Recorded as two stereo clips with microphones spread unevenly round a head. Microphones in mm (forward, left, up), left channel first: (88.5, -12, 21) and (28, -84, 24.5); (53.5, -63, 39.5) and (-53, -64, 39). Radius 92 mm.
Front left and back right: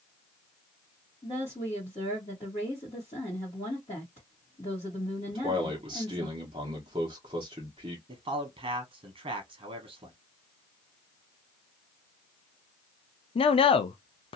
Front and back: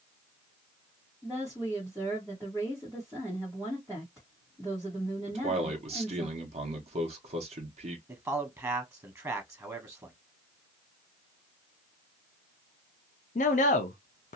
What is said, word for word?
Thus we observe that the rays of the sun have one effect, those of the moon another. Twilight was stealing so... upon the close clustered peak. They followed paths and tracks, however slight. No, no!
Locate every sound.
1.2 s a woman speaking: 105° left, 1.1 m
5.3 s a man speaking: 175° right, 1.0 m
8.1 s a man speaking: 120° right, 1.0 m
13.3 s a man speaking: 25° left, 0.5 m